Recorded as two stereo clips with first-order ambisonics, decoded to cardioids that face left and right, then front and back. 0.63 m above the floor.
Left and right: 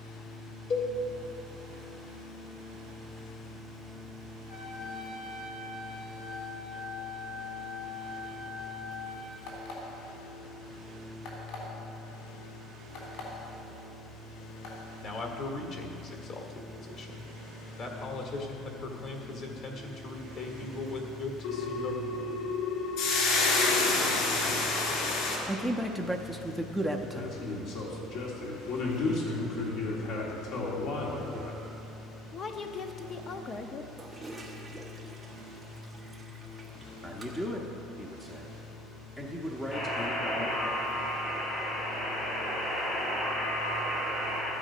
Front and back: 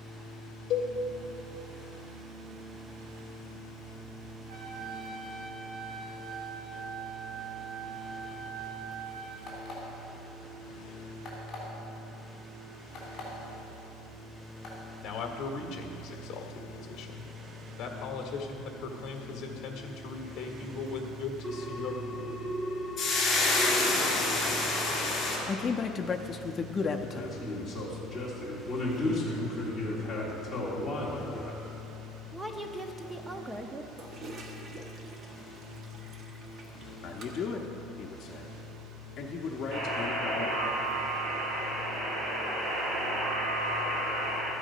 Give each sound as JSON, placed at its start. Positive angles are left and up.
{"t": 0.7, "sound": "a cowbell", "azimuth_deg": 55, "distance_m": 1.6}
{"t": 4.5, "sound": "a trumpet", "azimuth_deg": 150, "distance_m": 2.0}
{"t": 9.5, "sound": "an alarm clock", "azimuth_deg": 70, "distance_m": 3.0}
{"t": 15.0, "sound": "a man speaking", "azimuth_deg": 50, "distance_m": 1.5}
{"t": 21.4, "sound": "a ringtone", "azimuth_deg": 95, "distance_m": 1.3}
{"t": 23.0, "sound": "frying", "azimuth_deg": 70, "distance_m": 3.0}
{"t": 25.5, "sound": "a man speaking", "azimuth_deg": 0, "distance_m": 0.5}
{"t": 27.1, "sound": "a man speaking", "azimuth_deg": 80, "distance_m": 1.9}
{"t": 32.3, "sound": "a woman speaking", "azimuth_deg": 110, "distance_m": 0.6}
{"t": 34.0, "sound": "a toilet flushing", "azimuth_deg": -165, "distance_m": 1.1}
{"t": 37.0, "sound": "a man speaking", "azimuth_deg": 20, "distance_m": 0.8}
{"t": 39.7, "sound": "a buzzer", "azimuth_deg": 150, "distance_m": 4.5}